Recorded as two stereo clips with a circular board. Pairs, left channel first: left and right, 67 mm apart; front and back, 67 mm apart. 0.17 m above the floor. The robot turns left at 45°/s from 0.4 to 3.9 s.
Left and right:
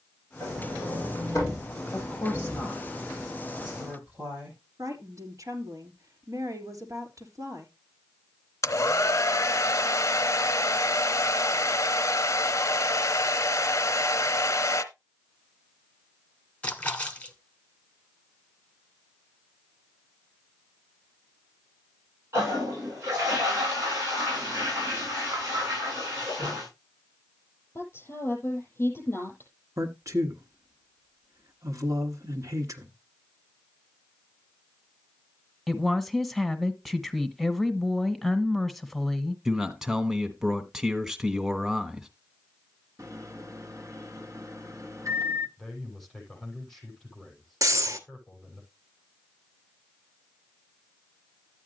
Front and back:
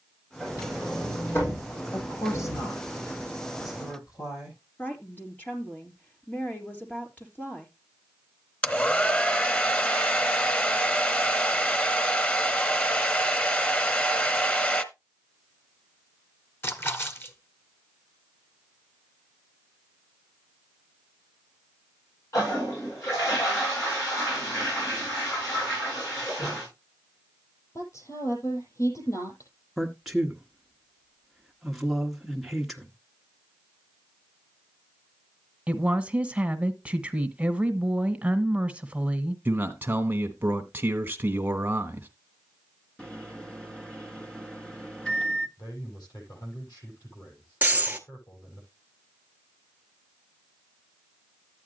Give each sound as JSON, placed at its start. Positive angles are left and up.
{"t": 0.4, "sound": "a sliding door", "azimuth_deg": 105, "distance_m": 7.5}
{"t": 1.9, "sound": "a woman speaking", "azimuth_deg": 65, "distance_m": 8.0}
{"t": 4.8, "sound": "a woman speaking", "azimuth_deg": -65, "distance_m": 3.0}
{"t": 8.6, "sound": "a hair dryer", "azimuth_deg": 65, "distance_m": 0.9}
{"t": 16.6, "sound": "a splash", "azimuth_deg": 30, "distance_m": 1.3}
{"t": 22.3, "sound": "a toilet flushing", "azimuth_deg": -40, "distance_m": 9.5}
{"t": 27.8, "sound": "a woman speaking", "azimuth_deg": 35, "distance_m": 5.0}
{"t": 29.8, "sound": "a man speaking", "azimuth_deg": -90, "distance_m": 1.7}
{"t": 35.7, "sound": "a woman speaking", "azimuth_deg": 175, "distance_m": 1.2}
{"t": 39.5, "sound": "a man speaking", "azimuth_deg": -170, "distance_m": 1.2}
{"t": 43.0, "sound": "a microwave", "azimuth_deg": -75, "distance_m": 1.7}
{"t": 45.6, "sound": "a man speaking", "azimuth_deg": 5, "distance_m": 7.0}
{"t": 47.6, "sound": "breathing", "azimuth_deg": -115, "distance_m": 1.1}